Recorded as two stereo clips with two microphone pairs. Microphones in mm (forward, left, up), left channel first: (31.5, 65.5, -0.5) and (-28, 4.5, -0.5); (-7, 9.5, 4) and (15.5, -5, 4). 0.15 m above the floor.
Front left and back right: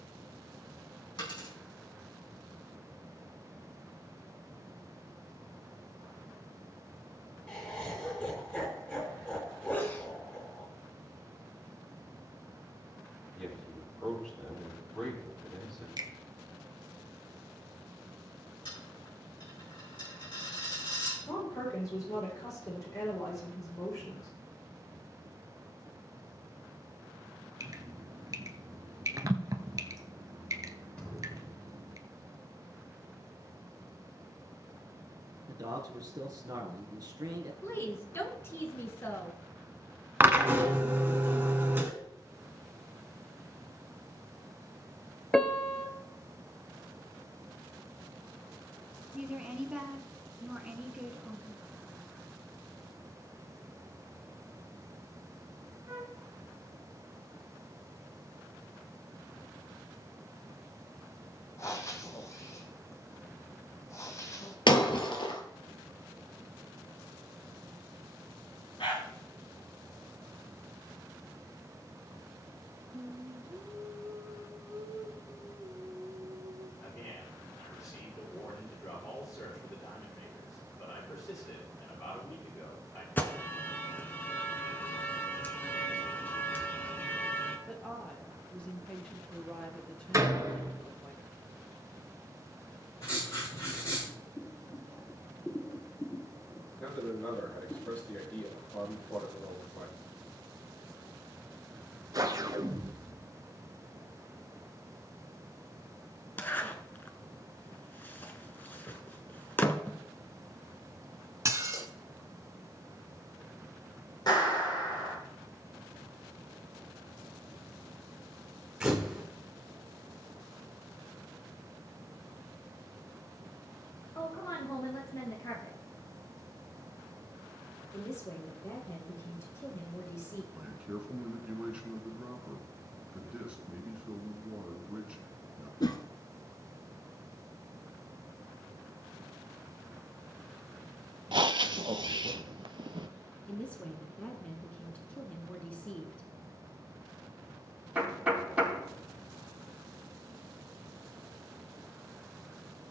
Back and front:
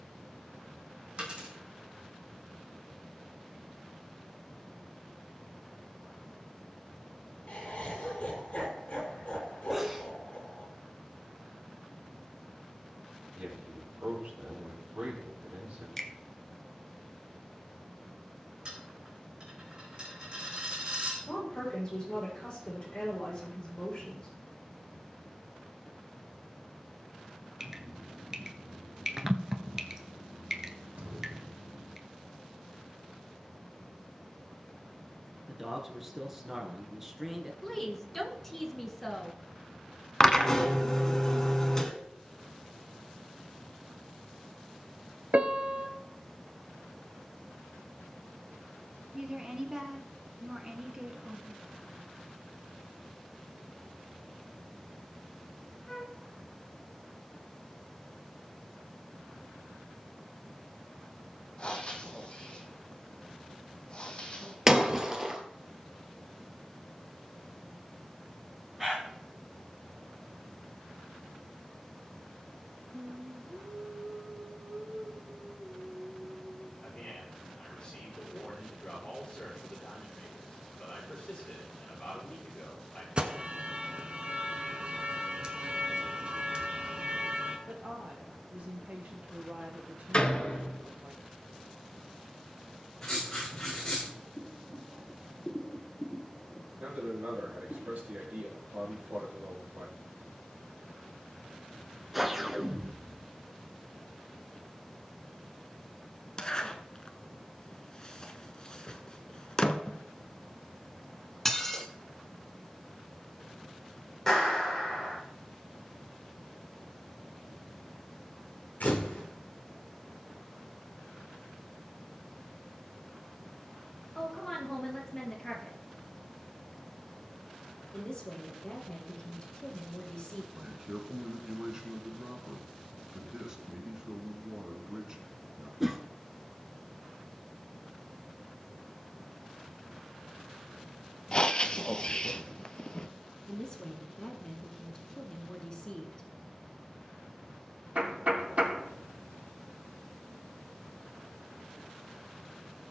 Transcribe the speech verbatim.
Tom Perkins was not accustomed to analyzing his emotions. The dogs were still snarling and strained at... Please, don't tease me so. Neither any bad nor any good over. Another had expressed the idea, Harvey fought his own fight. Oh, come on, Holman, let's mend the carpet. In this way, Batman continued to kill him more deceitfully. Be careful manipulation of the dropper. The disc may be filled with water, which... In this way, Batman began to kill him more deceived.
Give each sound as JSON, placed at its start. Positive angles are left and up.
{"t": 1.2, "sound": "a dropped coin", "azimuth_deg": 20, "distance_m": 4.0}
{"t": 7.5, "sound": "laughter", "azimuth_deg": 115, "distance_m": 5.0}
{"t": 9.7, "sound": "a sneeze", "azimuth_deg": 40, "distance_m": 1.1}
{"t": 13.3, "sound": "a man speaking", "azimuth_deg": -30, "distance_m": 5.5}
{"t": 16.0, "sound": "a finger snap", "azimuth_deg": -125, "distance_m": 1.3}
{"t": 18.6, "sound": "a dropped coin", "azimuth_deg": 25, "distance_m": 5.0}
{"t": 21.3, "sound": "a woman speaking", "azimuth_deg": 90, "distance_m": 7.5}
{"t": 27.6, "sound": "dripping", "azimuth_deg": -95, "distance_m": 1.1}
{"t": 31.0, "sound": "a thud", "azimuth_deg": -30, "distance_m": 5.5}
{"t": 35.5, "sound": "a man speaking", "azimuth_deg": -105, "distance_m": 2.0}
{"t": 37.6, "sound": "a woman speaking", "azimuth_deg": 75, "distance_m": 1.7}
{"t": 40.2, "sound": "a drill", "azimuth_deg": -160, "distance_m": 1.3}
{"t": 45.3, "sound": "a piano", "azimuth_deg": -30, "distance_m": 1.2}
{"t": 49.1, "sound": "a woman speaking", "azimuth_deg": -70, "distance_m": 1.5}
{"t": 55.9, "sound": "a flute", "azimuth_deg": -145, "distance_m": 1.8}
{"t": 61.6, "sound": "breathing", "azimuth_deg": 100, "distance_m": 1.5}
{"t": 64.7, "sound": "breaking glass", "azimuth_deg": 45, "distance_m": 1.6}
{"t": 68.8, "sound": "a dog barking", "azimuth_deg": 55, "distance_m": 6.5}
{"t": 72.9, "sound": "singing", "azimuth_deg": -75, "distance_m": 2.0}
{"t": 76.8, "sound": "a man speaking", "azimuth_deg": 95, "distance_m": 7.0}
{"t": 83.2, "sound": "an alarm", "azimuth_deg": -5, "distance_m": 1.5}
{"t": 87.7, "sound": "a woman speaking", "azimuth_deg": -30, "distance_m": 2.5}
{"t": 90.1, "sound": "a door slam", "azimuth_deg": -170, "distance_m": 1.8}
{"t": 93.0, "sound": "writing", "azimuth_deg": 85, "distance_m": 4.5}
{"t": 94.4, "sound": "boiling", "azimuth_deg": 115, "distance_m": 2.5}
{"t": 96.8, "sound": "a man speaking", "azimuth_deg": -25, "distance_m": 4.5}
{"t": 102.1, "sound": "a whoosh", "azimuth_deg": -110, "distance_m": 0.9}
{"t": 106.4, "sound": "a zipper", "azimuth_deg": 100, "distance_m": 1.1}
{"t": 111.5, "sound": "dishes clattering", "azimuth_deg": -140, "distance_m": 1.1}
{"t": 114.3, "sound": "a clap", "azimuth_deg": 80, "distance_m": 7.0}
{"t": 118.8, "sound": "a camera shutter", "azimuth_deg": 145, "distance_m": 2.5}
{"t": 124.2, "sound": "a woman speaking", "azimuth_deg": 80, "distance_m": 3.0}
{"t": 127.9, "sound": "a woman speaking", "azimuth_deg": 100, "distance_m": 3.0}
{"t": 130.5, "sound": "a man speaking", "azimuth_deg": -70, "distance_m": 1.7}
{"t": 135.8, "sound": "a whoosh", "azimuth_deg": 50, "distance_m": 0.8}
{"t": 141.3, "sound": "breathing", "azimuth_deg": -150, "distance_m": 0.6}
{"t": 143.5, "sound": "a woman speaking", "azimuth_deg": 110, "distance_m": 1.4}
{"t": 147.9, "sound": "knocking", "azimuth_deg": -60, "distance_m": 4.5}